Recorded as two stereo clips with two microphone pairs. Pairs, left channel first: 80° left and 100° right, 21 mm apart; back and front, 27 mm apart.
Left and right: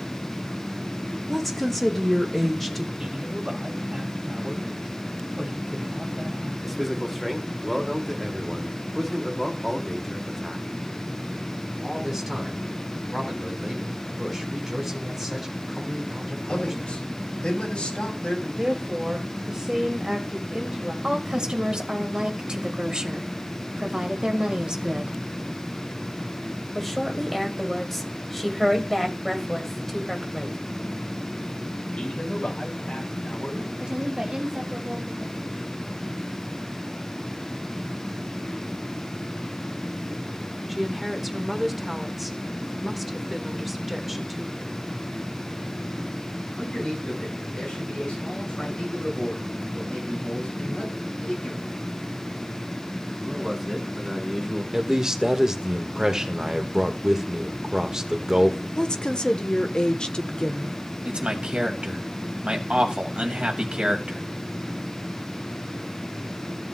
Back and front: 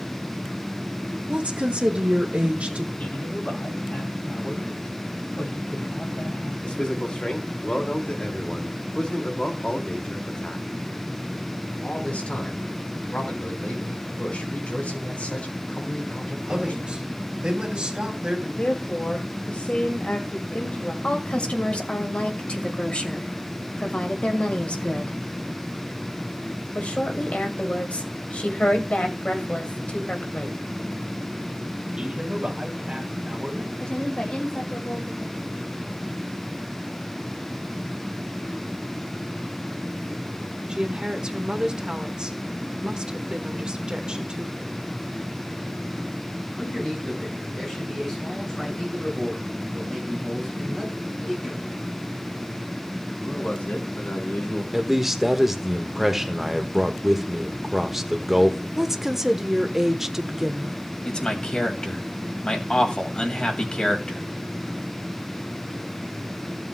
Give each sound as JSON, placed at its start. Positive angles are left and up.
{"t": 1.3, "sound": "a woman speaking", "azimuth_deg": -5, "distance_m": 1.9}
{"t": 3.0, "sound": "a man speaking", "azimuth_deg": -165, "distance_m": 4.0}
{"t": 6.6, "sound": "a man speaking", "azimuth_deg": 170, "distance_m": 1.6}
{"t": 11.8, "sound": "a man speaking", "azimuth_deg": 180, "distance_m": 3.0}
{"t": 16.4, "sound": "a man speaking", "azimuth_deg": 55, "distance_m": 3.5}
{"t": 18.6, "sound": "a woman speaking", "azimuth_deg": -160, "distance_m": 1.9}
{"t": 21.0, "sound": "a woman speaking", "azimuth_deg": -150, "distance_m": 1.5}
{"t": 26.8, "sound": "a woman speaking", "azimuth_deg": 160, "distance_m": 1.9}
{"t": 32.0, "sound": "a man speaking", "azimuth_deg": 50, "distance_m": 2.5}
{"t": 33.8, "sound": "a woman speaking", "azimuth_deg": -140, "distance_m": 2.5}
{"t": 40.7, "sound": "a woman speaking", "azimuth_deg": -25, "distance_m": 1.3}
{"t": 46.6, "sound": "a man speaking", "azimuth_deg": 110, "distance_m": 8.0}
{"t": 53.2, "sound": "a man speaking", "azimuth_deg": 180, "distance_m": 3.5}
{"t": 54.7, "sound": "a man speaking", "azimuth_deg": -65, "distance_m": 1.2}
{"t": 58.8, "sound": "a woman speaking", "azimuth_deg": 55, "distance_m": 0.8}
{"t": 61.0, "sound": "a man speaking", "azimuth_deg": -125, "distance_m": 2.0}